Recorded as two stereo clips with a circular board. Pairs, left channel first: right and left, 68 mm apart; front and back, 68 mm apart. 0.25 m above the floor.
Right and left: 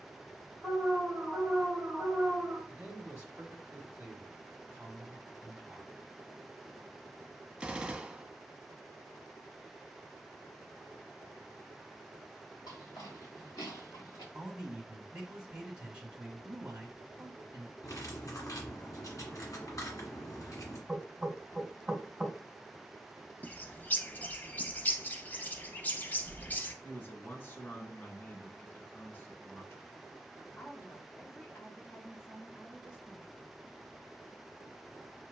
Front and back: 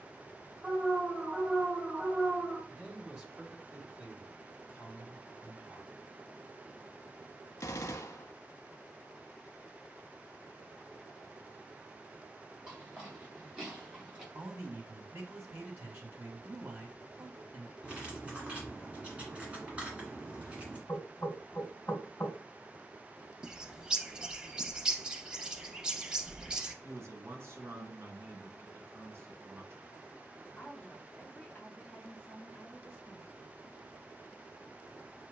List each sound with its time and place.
0.6 s an alarm: 85° right, 2.5 m
2.7 s a man speaking: 135° left, 1.1 m
7.6 s a gunshot: 15° left, 0.5 m
12.7 s footsteps: 110° right, 2.5 m; by 14.2 s 105° right, 3.5 m
14.3 s a man speaking: 160° left, 1.4 m
17.8 s cutlery clinking: 110° right, 1.8 m
20.9 s knocking: 10° left, 1.5 m
23.4 s a bird: 115° right, 0.6 m
26.8 s a man speaking: 140° right, 2 m
30.6 s a woman speaking: 75° right, 1.4 m